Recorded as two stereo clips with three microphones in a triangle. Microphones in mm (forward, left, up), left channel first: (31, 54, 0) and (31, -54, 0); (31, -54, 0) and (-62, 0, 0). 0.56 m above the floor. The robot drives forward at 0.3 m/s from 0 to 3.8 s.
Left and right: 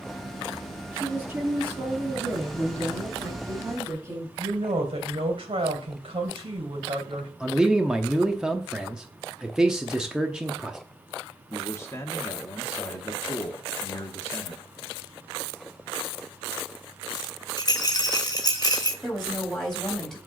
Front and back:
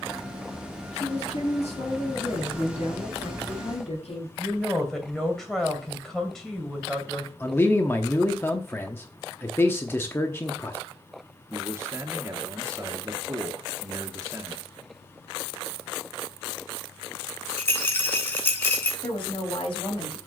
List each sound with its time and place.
0.9 s a woman speaking: 20° right, 4 m; by 4.3 s 25° right, 3 m
4.4 s a woman speaking: 115° right, 2.5 m
7.4 s a man speaking: 15° right, 0.8 m
11.5 s a man speaking: 115° left, 1.1 m
17.6 s a rattle: 35° left, 3 m
19.0 s a woman speaking: 5° left, 3.5 m